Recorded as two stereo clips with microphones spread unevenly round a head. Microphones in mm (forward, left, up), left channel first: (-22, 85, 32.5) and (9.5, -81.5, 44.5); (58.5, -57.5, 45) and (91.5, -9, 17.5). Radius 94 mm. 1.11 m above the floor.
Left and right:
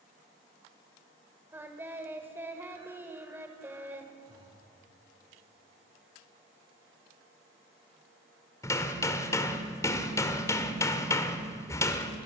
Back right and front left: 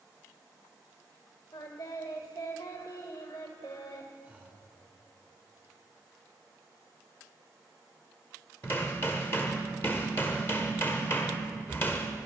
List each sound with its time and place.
1.5 s singing: 155° right, 1.8 m
4.2 s breathing: 15° right, 5 m
8.6 s hammering: 175° left, 1.3 m